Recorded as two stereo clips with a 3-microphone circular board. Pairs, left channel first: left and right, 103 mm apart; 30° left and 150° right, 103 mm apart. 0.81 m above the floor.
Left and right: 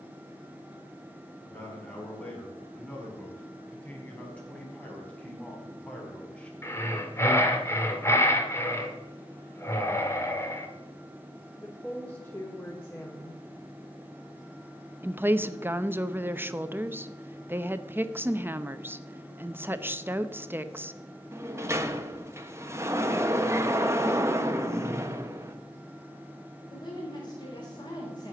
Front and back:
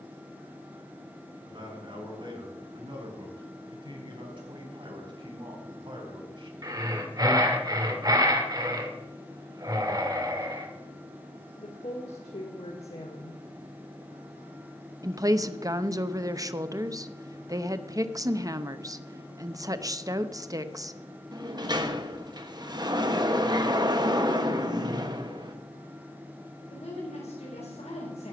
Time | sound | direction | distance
1.4 | a man speaking | 165° left | 7.5 m
6.6 | breathing | 160° left | 2.0 m
11.6 | a woman speaking | 15° left | 1.8 m
15.0 | a woman speaking | 140° right | 0.7 m
21.3 | a sliding door | 140° right | 1.1 m
26.7 | a woman speaking | 45° left | 3.5 m